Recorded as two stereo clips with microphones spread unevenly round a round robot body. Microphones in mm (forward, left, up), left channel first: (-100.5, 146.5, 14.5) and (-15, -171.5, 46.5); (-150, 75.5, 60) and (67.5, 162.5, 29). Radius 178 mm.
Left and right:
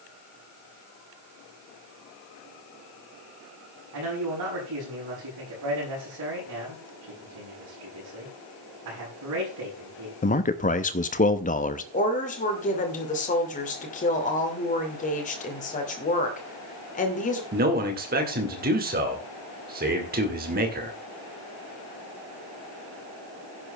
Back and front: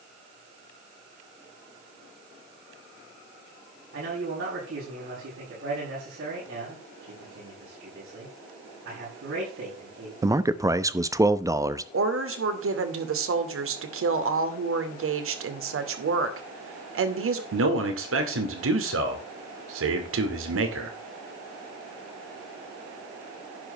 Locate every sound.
3.9 s a man speaking: 30° right, 6.5 m
10.2 s a man speaking: 75° left, 0.7 m
11.9 s a woman speaking: 40° left, 2.5 m
17.5 s a man speaking: 10° right, 2 m